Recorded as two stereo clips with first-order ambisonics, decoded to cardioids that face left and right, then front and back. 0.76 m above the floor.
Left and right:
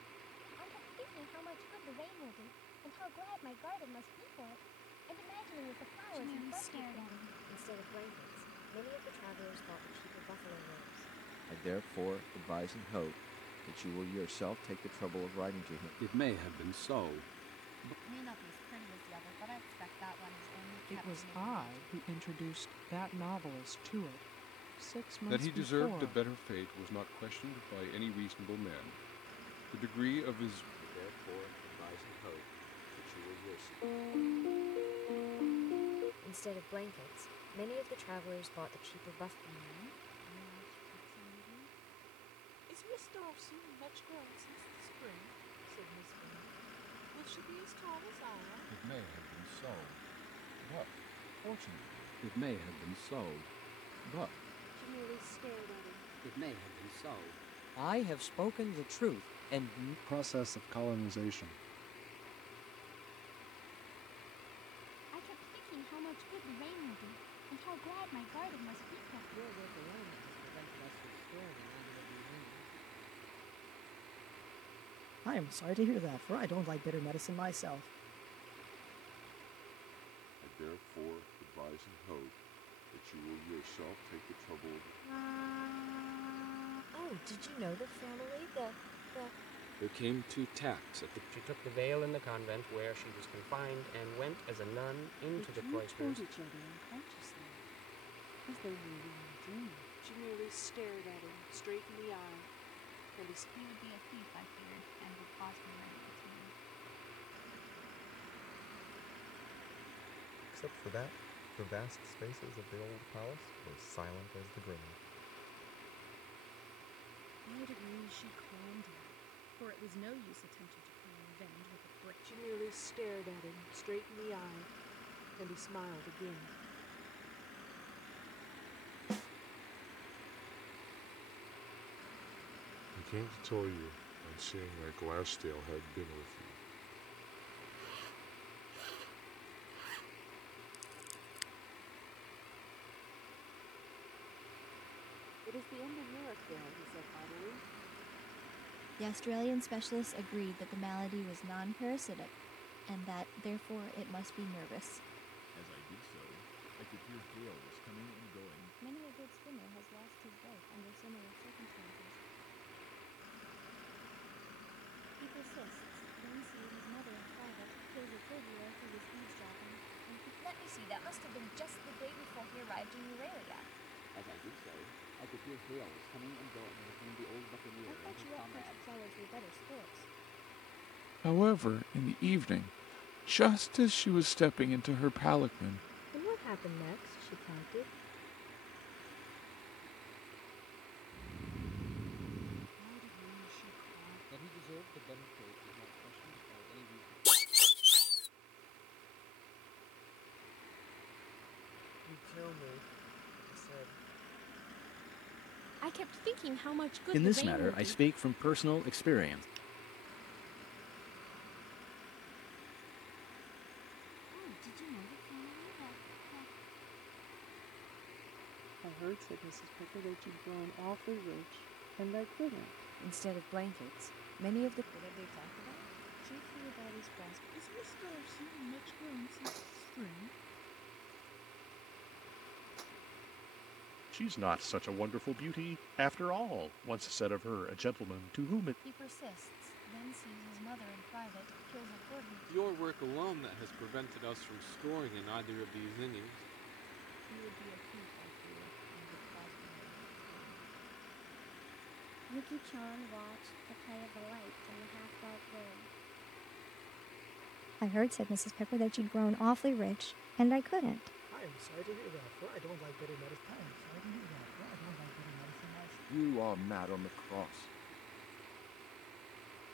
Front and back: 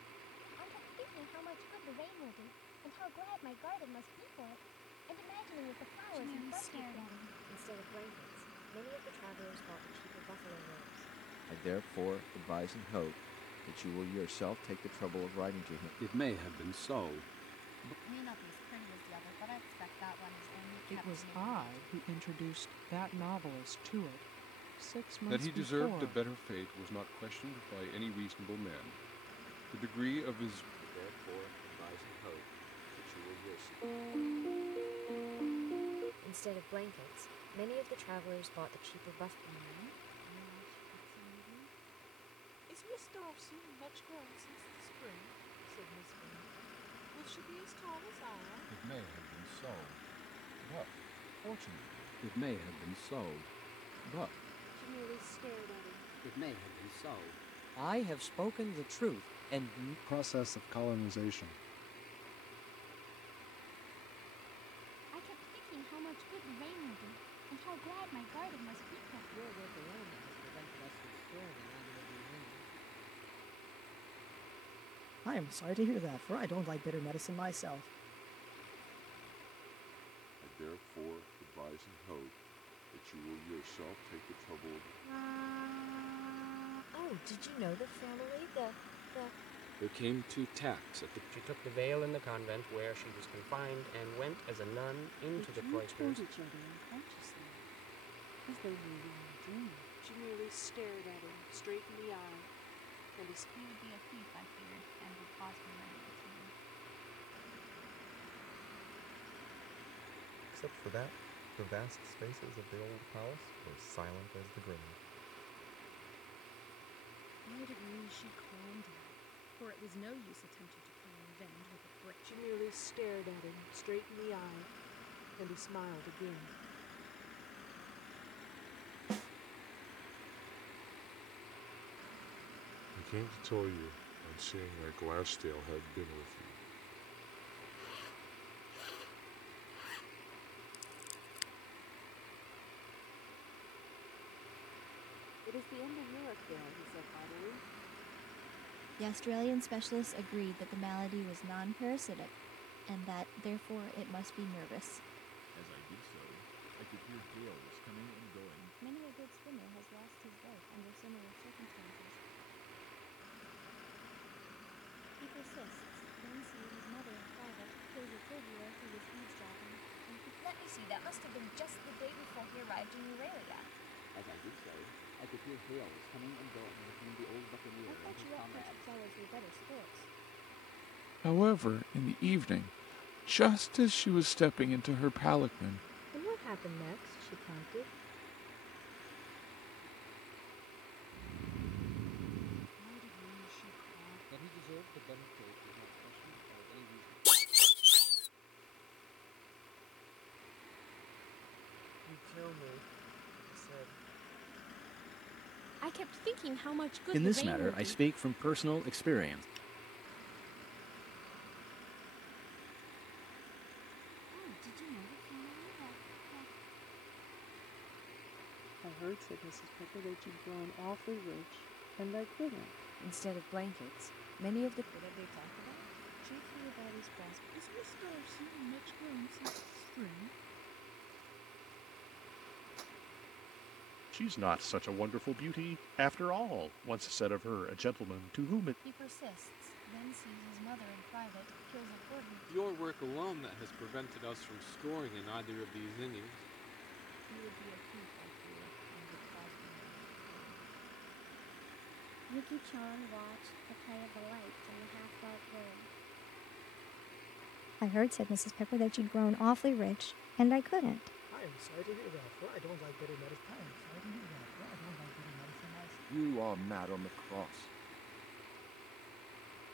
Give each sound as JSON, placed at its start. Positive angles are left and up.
{"t": 0.6, "sound": "a woman speaking", "azimuth_deg": 15}
{"t": 6.1, "sound": "a woman speaking", "azimuth_deg": 60}
{"t": 7.5, "sound": "a woman speaking", "azimuth_deg": 105}
{"t": 11.5, "sound": "a man speaking", "azimuth_deg": -5}
{"t": 16.0, "sound": "a man speaking", "azimuth_deg": -105}
{"t": 18.0, "sound": "a woman speaking", "azimuth_deg": -10}
{"t": 20.9, "sound": "a woman speaking", "azimuth_deg": -165}
{"t": 25.3, "sound": "a man speaking", "azimuth_deg": 90}
{"t": 30.8, "sound": "a man speaking", "azimuth_deg": 130}
{"t": 33.8, "sound": "a piano", "azimuth_deg": 100}
{"t": 36.2, "sound": "a woman speaking", "azimuth_deg": 165}
{"t": 39.5, "sound": "a woman speaking", "azimuth_deg": 165}
{"t": 42.7, "sound": "a woman speaking", "azimuth_deg": -95}
{"t": 48.7, "sound": "a man speaking", "azimuth_deg": -115}
{"t": 52.2, "sound": "a man speaking", "azimuth_deg": -75}
{"t": 54.8, "sound": "a woman speaking", "azimuth_deg": -125}
{"t": 56.2, "sound": "a man speaking", "azimuth_deg": -35}
{"t": 57.8, "sound": "a man speaking", "azimuth_deg": 95}
{"t": 60.1, "sound": "a man speaking", "azimuth_deg": -35}
{"t": 65.1, "sound": "a woman speaking", "azimuth_deg": 120}
{"t": 69.3, "sound": "a man speaking", "azimuth_deg": -105}
{"t": 75.2, "sound": "a man speaking", "azimuth_deg": -110}
{"t": 80.4, "sound": "a man speaking", "azimuth_deg": -110}
{"t": 85.0, "sound": "a flute", "azimuth_deg": 135}
{"t": 86.9, "sound": "a woman speaking", "azimuth_deg": -15}
{"t": 89.8, "sound": "a man speaking", "azimuth_deg": -135}
{"t": 91.3, "sound": "a man speaking", "azimuth_deg": -130}
{"t": 95.4, "sound": "a woman speaking", "azimuth_deg": 170}
{"t": 100.0, "sound": "a woman speaking", "azimuth_deg": 45}
{"t": 103.5, "sound": "a woman speaking", "azimuth_deg": 100}
{"t": 110.5, "sound": "a man speaking", "azimuth_deg": 150}
{"t": 117.5, "sound": "a woman speaking", "azimuth_deg": -70}
{"t": 122.2, "sound": "a woman speaking", "azimuth_deg": -5}
{"t": 129.1, "sound": "a snare drum", "azimuth_deg": -155}
{"t": 132.9, "sound": "a man speaking", "azimuth_deg": -150}
{"t": 137.7, "sound": "a zipper", "azimuth_deg": -60}
{"t": 140.7, "sound": "scissors", "azimuth_deg": 15}
{"t": 145.5, "sound": "a woman speaking", "azimuth_deg": -15}
{"t": 149.0, "sound": "a woman speaking", "azimuth_deg": -165}
{"t": 155.6, "sound": "a man speaking", "azimuth_deg": 160}
{"t": 158.8, "sound": "a woman speaking", "azimuth_deg": -170}
{"t": 165.2, "sound": "a woman speaking", "azimuth_deg": -80}
{"t": 170.4, "sound": "a woman speaking", "azimuth_deg": -15}
{"t": 174.2, "sound": "a man speaking", "azimuth_deg": 10}
{"t": 177.9, "sound": "a woman speaking", "azimuth_deg": 170}
{"t": 181.2, "sound": "a woman speaking", "azimuth_deg": 45}
{"t": 186.1, "sound": "a woman speaking", "azimuth_deg": 110}
{"t": 191.1, "sound": "snoring", "azimuth_deg": -170}
{"t": 192.8, "sound": "a woman speaking", "azimuth_deg": -70}
{"t": 194.3, "sound": "a man speaking", "azimuth_deg": 180}
{"t": 197.2, "sound": "a siren", "azimuth_deg": 35}
{"t": 202.1, "sound": "a woman speaking", "azimuth_deg": 140}
{"t": 205.8, "sound": "a woman speaking", "azimuth_deg": -120}
{"t": 207.1, "sound": "a man speaking", "azimuth_deg": 105}
{"t": 209.6, "sound": "a finger snap", "azimuth_deg": -90}
{"t": 214.3, "sound": "a woman speaking", "azimuth_deg": 135}
{"t": 218.8, "sound": "a woman speaking", "azimuth_deg": -70}
{"t": 223.0, "sound": "a woman speaking", "azimuth_deg": -70}
{"t": 224.9, "sound": "a woman speaking", "azimuth_deg": -170}
{"t": 227.5, "sound": "a woman speaking", "azimuth_deg": 175}
{"t": 229.4, "sound": "breaking glass", "azimuth_deg": -150}
{"t": 234.1, "sound": "a man speaking", "azimuth_deg": -150}
{"t": 238.8, "sound": "a woman speaking", "azimuth_deg": 175}
{"t": 242.5, "sound": "a man speaking", "azimuth_deg": -85}
{"t": 247.3, "sound": "a woman speaking", "azimuth_deg": -130}
{"t": 252.3, "sound": "a woman speaking", "azimuth_deg": -170}
{"t": 257.8, "sound": "a woman speaking", "azimuth_deg": -5}
{"t": 261.3, "sound": "a man speaking", "azimuth_deg": -25}
{"t": 263.5, "sound": "a man speaking", "azimuth_deg": -90}
{"t": 266.1, "sound": "a man speaking", "azimuth_deg": 110}